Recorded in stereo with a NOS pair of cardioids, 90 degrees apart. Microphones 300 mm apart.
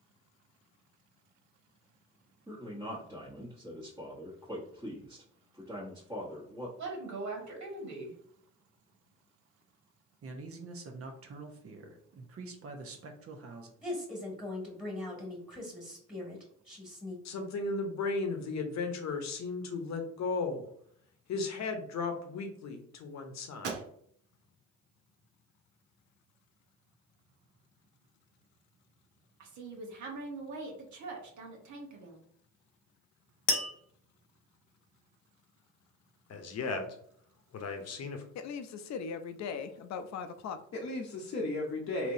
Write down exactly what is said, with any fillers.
Certainly not, Diamond, said his father, quite pleased. For Diamond's father, what? Let him go after Andy. The uneasiness of nocturnal fear, increased by the spectral house. This isn't going to bring out any Christmas spirit, she sneaked. Something in the brain of the adventurer seemed to let go. His head dropped weakly to one side. I see he was hammering away at the church down at Tankerville. As yet, what I have seen of... It leaves the city every day, about five o'clock. It leaves the city every day.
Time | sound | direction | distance
2.5 | a man speaking | 10° right | 1.2 m
6.8 | a woman speaking | 65° right | 2.0 m
10.2 | a man speaking | 50° right | 0.9 m
13.8 | a woman speaking | 5° left | 1.7 m
17.2 | a woman speaking | 65° left | 0.8 m
23.6 | a pop | 50° right | 0.8 m
29.4 | a woman speaking | 65° right | 1.2 m
33.5 | tapping | 60° left | 1.0 m
36.3 | a man speaking | 55° left | 0.8 m
38.4 | a woman speaking | 65° left | 0.5 m
40.7 | a woman speaking | 50° left | 0.7 m